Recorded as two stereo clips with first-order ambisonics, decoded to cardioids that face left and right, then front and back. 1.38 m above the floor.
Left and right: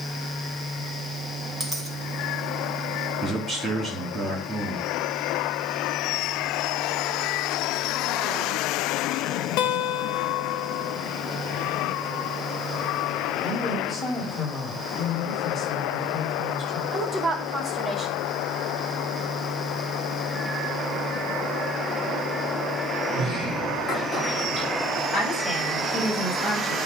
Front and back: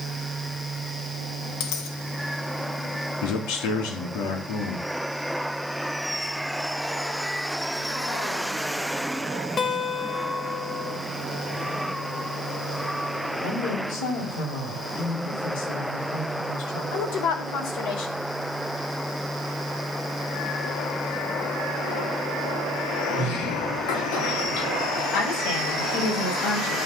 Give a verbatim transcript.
He's upstairs in the back room. How much about consternation? I understand. He was in his armchair.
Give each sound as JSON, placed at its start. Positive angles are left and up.
{"t": 1.6, "sound": "a dropped coin", "azimuth_deg": -5, "distance_m": 1.9}
{"t": 3.2, "sound": "a man speaking", "azimuth_deg": -15, "distance_m": 3.5}
{"t": 9.6, "sound": "a guitar", "azimuth_deg": 65, "distance_m": 1.0}
{"t": 13.4, "sound": "a woman speaking", "azimuth_deg": 25, "distance_m": 9.0}
{"t": 16.9, "sound": "a woman speaking", "azimuth_deg": -20, "distance_m": 2.5}
{"t": 23.1, "sound": "a sliding door", "azimuth_deg": 10, "distance_m": 5.5}
{"t": 25.1, "sound": "a woman speaking", "azimuth_deg": 0, "distance_m": 7.0}